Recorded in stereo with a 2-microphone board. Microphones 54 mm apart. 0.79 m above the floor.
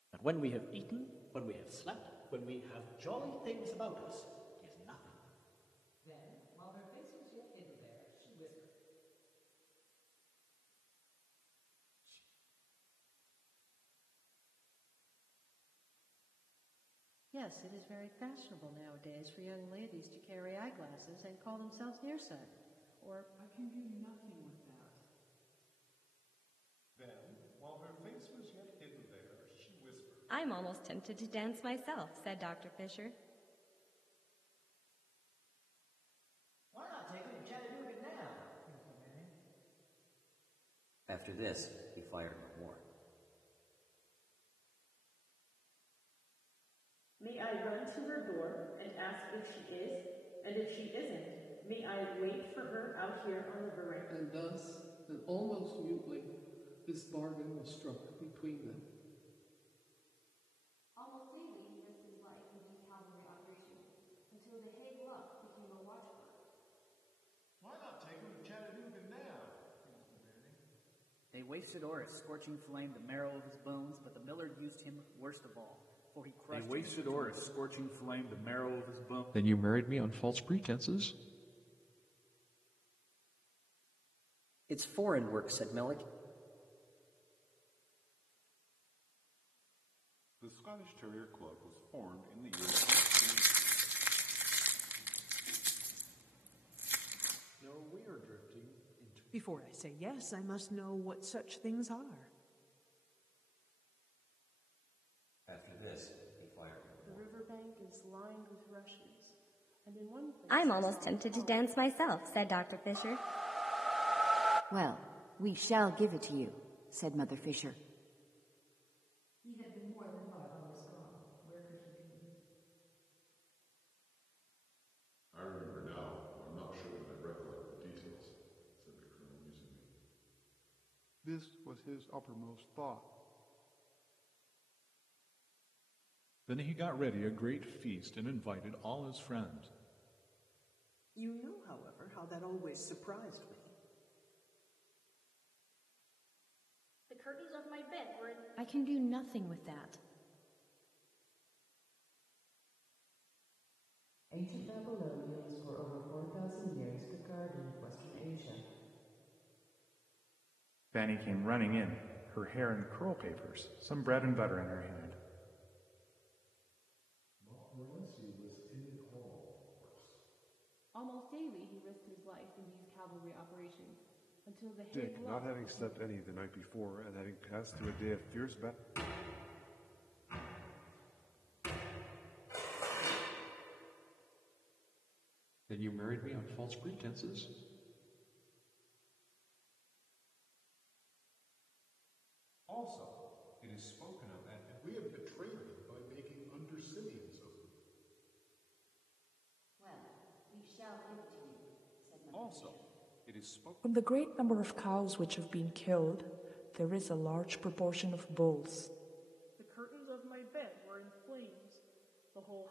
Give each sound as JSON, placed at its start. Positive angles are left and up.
{"t": 0.1, "sound": "a man speaking", "side_deg": 20, "distance_m": 0.8}
{"t": 6.0, "sound": "a man speaking", "side_deg": 85, "distance_m": 6.5}
{"t": 12.0, "sound": "whispering", "side_deg": -45, "distance_m": 1.1}
{"t": 17.3, "sound": "a woman speaking", "side_deg": -35, "distance_m": 1.4}
{"t": 23.4, "sound": "a woman speaking", "side_deg": -45, "distance_m": 5.5}
{"t": 27.0, "sound": "a man speaking", "side_deg": -10, "distance_m": 4.0}
{"t": 30.3, "sound": "a woman speaking", "side_deg": 10, "distance_m": 0.8}
{"t": 36.7, "sound": "a man speaking", "side_deg": -35, "distance_m": 5.0}
{"t": 41.1, "sound": "a man speaking", "side_deg": -65, "distance_m": 1.4}
{"t": 47.2, "sound": "a woman speaking", "side_deg": 65, "distance_m": 2.5}
{"t": 54.1, "sound": "a woman speaking", "side_deg": 5, "distance_m": 1.7}
{"t": 61.0, "sound": "a woman speaking", "side_deg": 85, "distance_m": 6.5}
{"t": 67.6, "sound": "a man speaking", "side_deg": 5, "distance_m": 5.5}
{"t": 71.3, "sound": "a man speaking", "side_deg": -60, "distance_m": 1.1}
{"t": 76.5, "sound": "a man speaking", "side_deg": 55, "distance_m": 1.4}
{"t": 79.3, "sound": "a man speaking", "side_deg": 20, "distance_m": 0.5}
{"t": 84.7, "sound": "a man speaking", "side_deg": -35, "distance_m": 0.9}
{"t": 90.4, "sound": "a man speaking", "side_deg": -35, "distance_m": 1.4}
{"t": 92.5, "sound": "crumpling", "side_deg": -35, "distance_m": 0.9}
{"t": 97.6, "sound": "a man speaking", "side_deg": -20, "distance_m": 1.8}
{"t": 99.3, "sound": "a woman speaking", "side_deg": 0, "distance_m": 0.6}
{"t": 105.5, "sound": "a man speaking", "side_deg": 80, "distance_m": 3.5}
{"t": 107.0, "sound": "a woman speaking", "side_deg": -45, "distance_m": 1.8}
{"t": 110.5, "sound": "a woman speaking", "side_deg": 55, "distance_m": 0.5}
{"t": 113.0, "sound": "a whoosh", "side_deg": -10, "distance_m": 0.6}
{"t": 114.7, "sound": "a woman speaking", "side_deg": -45, "distance_m": 0.5}
{"t": 119.4, "sound": "a woman speaking", "side_deg": 50, "distance_m": 8.0}
{"t": 125.3, "sound": "a man speaking", "side_deg": 15, "distance_m": 8.0}
{"t": 131.2, "sound": "a man speaking", "side_deg": -10, "distance_m": 0.6}
{"t": 136.5, "sound": "a man speaking", "side_deg": -10, "distance_m": 0.7}
{"t": 141.2, "sound": "a woman speaking", "side_deg": 55, "distance_m": 1.5}
{"t": 147.1, "sound": "a woman speaking", "side_deg": -15, "distance_m": 3.0}
{"t": 148.6, "sound": "a woman speaking", "side_deg": -5, "distance_m": 1.0}
{"t": 154.3, "sound": "a woman speaking", "side_deg": 65, "distance_m": 2.5}
{"t": 160.9, "sound": "a man speaking", "side_deg": -35, "distance_m": 1.0}
{"t": 167.4, "sound": "a man speaking", "side_deg": 30, "distance_m": 9.0}
{"t": 170.9, "sound": "a woman speaking", "side_deg": 15, "distance_m": 1.3}
{"t": 174.9, "sound": "a man speaking", "side_deg": 40, "distance_m": 0.7}
{"t": 177.7, "sound": "a cupboard door", "side_deg": 55, "distance_m": 5.0}
{"t": 182.5, "sound": "dishes clattering", "side_deg": 70, "distance_m": 3.0}
{"t": 185.7, "sound": "a man speaking", "side_deg": 20, "distance_m": 1.8}
{"t": 192.7, "sound": "a man speaking", "side_deg": 15, "distance_m": 5.5}
{"t": 194.7, "sound": "a man speaking", "side_deg": -30, "distance_m": 4.0}
{"t": 199.8, "sound": "a woman speaking", "side_deg": -20, "distance_m": 4.0}
{"t": 202.3, "sound": "a man speaking", "side_deg": -5, "distance_m": 1.2}
{"t": 203.8, "sound": "a woman speaking", "side_deg": 0, "distance_m": 0.7}
{"t": 209.6, "sound": "a woman speaking", "side_deg": -60, "distance_m": 1.4}